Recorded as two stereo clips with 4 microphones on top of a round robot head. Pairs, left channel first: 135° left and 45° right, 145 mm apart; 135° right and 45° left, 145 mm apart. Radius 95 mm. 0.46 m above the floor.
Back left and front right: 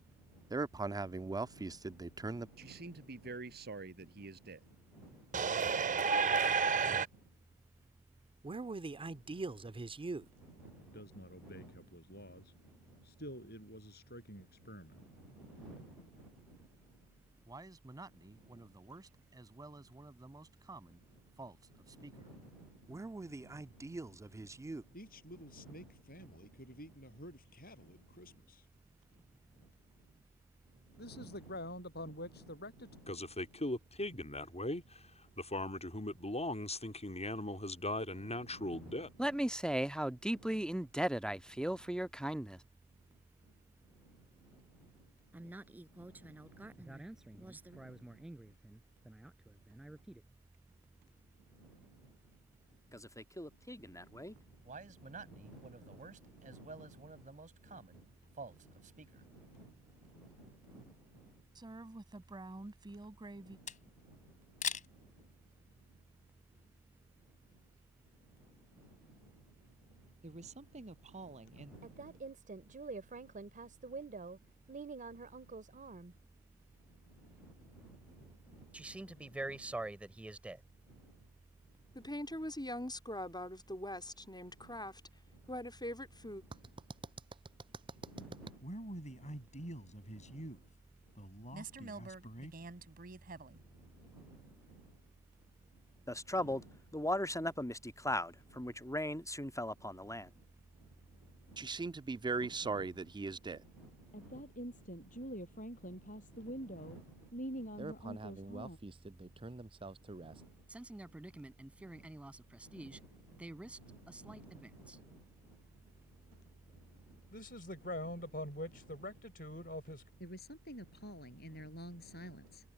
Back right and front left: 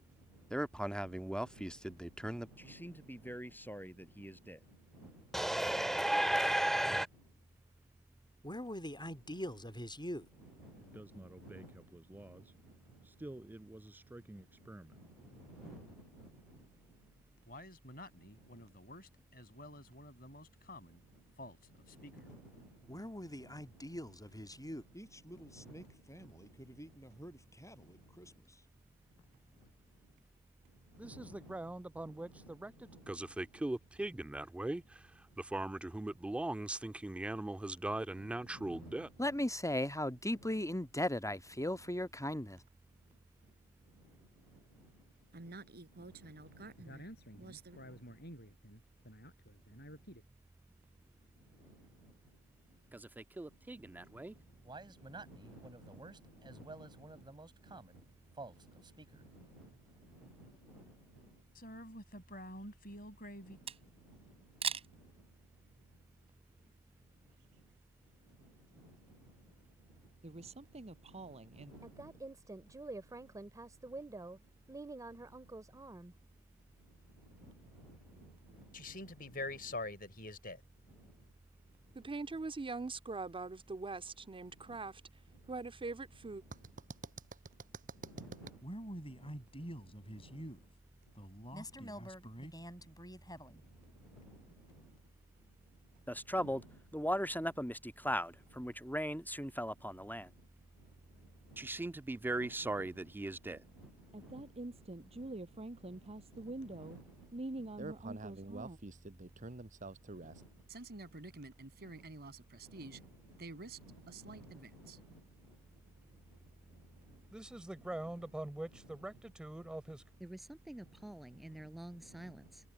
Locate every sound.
0.5 s a man speaking: 55° right
2.6 s a man speaking: 55° right
5.3 s a shout: 45° right
8.4 s a man speaking: 85° right
10.8 s a man speaking: 125° left
17.5 s a man speaking: 115° right
22.9 s a man speaking: 95° right
24.9 s a man speaking: 155° left
31.0 s a man speaking: 130° left
33.1 s a man speaking: 125° left
39.2 s a man speaking: 150° right
45.3 s a woman speaking: 30° left
46.8 s a man speaking: 135° right
52.9 s a man speaking: 105° left
54.6 s a man speaking: 15° right
61.5 s a woman speaking: 110° right
63.7 s a camera shutter: 95° left
70.2 s a woman speaking: 5° right
71.8 s a woman speaking: 20° right
78.7 s a man speaking: 130° right
82.0 s a woman speaking: 85° left
86.5 s a clap: 10° left
88.6 s a man speaking: 175° left
91.5 s a woman speaking: 70° right
96.1 s a man speaking: 165° left
101.6 s a man speaking: 20° right
104.1 s a woman speaking: 95° left
107.8 s a man speaking: 10° left
110.7 s a man speaking: 35° left
117.3 s a man speaking: 130° left
120.2 s a woman speaking: 135° left